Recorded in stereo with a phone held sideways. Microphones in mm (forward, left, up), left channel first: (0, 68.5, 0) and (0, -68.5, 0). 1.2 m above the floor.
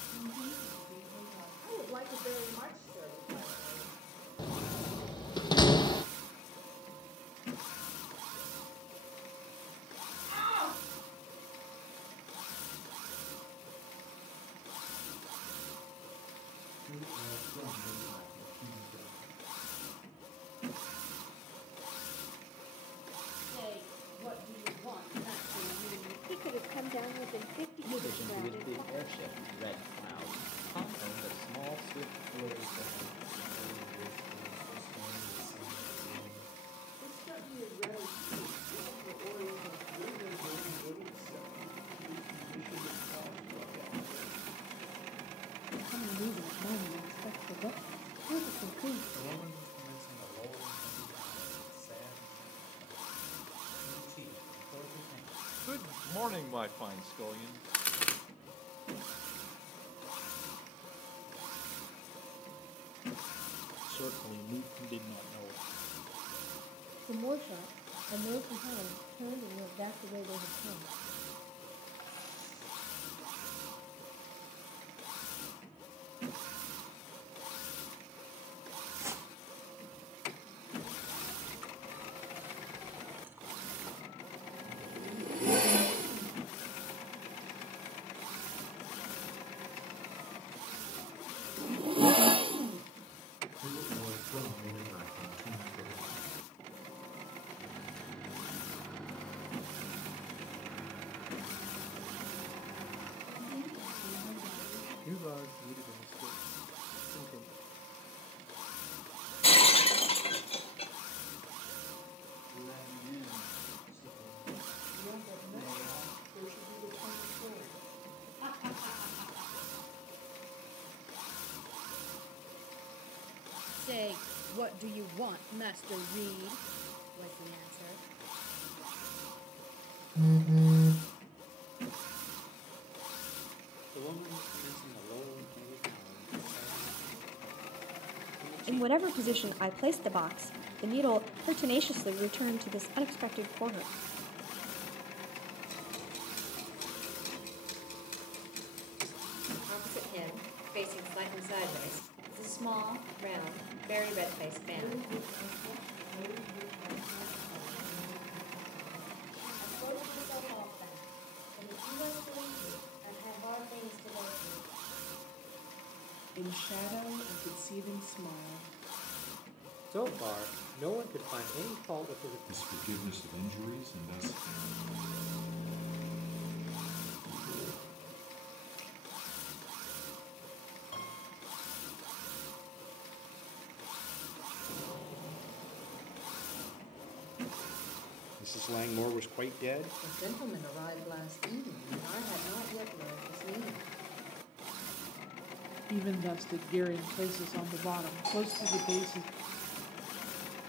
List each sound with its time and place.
0.1 s a woman speaking: 10° right (ahead or behind), 7 m; by 1.5 s 5° right (ahead or behind), 5.5 m
1.6 s a woman speaking: 25° right (ahead or behind), 2.5 m
4.4 s a door slam: 30° left (ahead or behind), 0.6 m
10.3 s a shout: 50° right (ahead or behind), 6 m
16.9 s a man speaking: 35° right (ahead or behind), 7 m
23.4 s a woman speaking: centre (ahead or behind), 3.5 m
26.3 s a woman speaking: 50° left (ahead or behind), 0.9 m
27.8 s a man speaking: 30° left (ahead or behind), 0.8 m
32.3 s a man speaking: 60° right (ahead or behind), 8.5 m
37.0 s a woman speaking: 25° left (ahead or behind), 2.5 m
39.9 s a man speaking: 75° right (ahead or behind), 7 m
45.7 s a woman speaking: 40° left (ahead or behind), 1.5 m
49.1 s a man speaking: 20° left (ahead or behind), 3 m
55.7 s a man speaking: 5° right (ahead or behind), 0.8 m
57.7 s a crack: 10° left (ahead or behind), 1.0 m
63.9 s a man speaking: 50° left (ahead or behind), 0.7 m
67.0 s a woman speaking: 50° right (ahead or behind), 0.9 m
72.0 s a dropped coin: 30° left (ahead or behind), 6 m
79.0 s a whoosh: 20° right (ahead or behind), 0.9 m
80.8 s chewing: 15° right (ahead or behind), 1.7 m
84.7 s a zipper: 80° right, 1.7 m
91.6 s a zipper: 40° right (ahead or behind), 0.5 m
93.6 s a man speaking: 5° right (ahead or behind), 4.5 m
97.6 s a microwave: 5° left (ahead or behind), 1.7 m
103.2 s a woman speaking: 65° right (ahead or behind), 9 m
105.0 s a man speaking: 10° left (ahead or behind), 0.9 m
109.4 s breaking glass: 45° left (ahead or behind), 0.7 m
112.5 s a woman speaking: 20° left (ahead or behind), 9 m
115.0 s a woman speaking: 70° right (ahead or behind), 2.5 m
118.4 s laughter: 55° right (ahead or behind), 6.5 m
123.8 s a woman speaking: 85° right, 0.5 m
130.2 s a phone buzzing: 30° right (ahead or behind), 0.7 m
133.9 s a man speaking: 70° left (ahead or behind), 1.3 m
138.7 s a woman speaking: 45° right (ahead or behind), 0.6 m
145.6 s ticking: 85° left, 5 m
149.7 s a woman speaking: 85° right, 2.5 m
154.7 s a woman speaking: 70° right (ahead or behind), 7.5 m
156.1 s a woman speaking: 30° right (ahead or behind), 4 m
159.6 s a woman speaking: 70° left (ahead or behind), 4 m
166.4 s a woman speaking: 80° left, 1.8 m
169.9 s a man speaking: 5° right (ahead or behind), 1.0 m
172.5 s a man speaking: 50° right (ahead or behind), 2.5 m
174.5 s a microwave: 55° left (ahead or behind), 0.8 m
177.2 s a drawer: 70° right (ahead or behind), 4 m
178.8 s a finger snap: 35° left (ahead or behind), 5.5 m
180.9 s a piano: 60° left (ahead or behind), 6 m
184.7 s footsteps: 30° left (ahead or behind), 1.3 m; by 188.3 s 55° left (ahead or behind), 5.5 m
188.4 s a man speaking: 65° left (ahead or behind), 1.0 m
190.0 s a woman speaking: 30° left (ahead or behind), 2.5 m
195.9 s a woman speaking: 5° left (ahead or behind), 0.9 m
198.2 s a doorbell: 50° left (ahead or behind), 3.5 m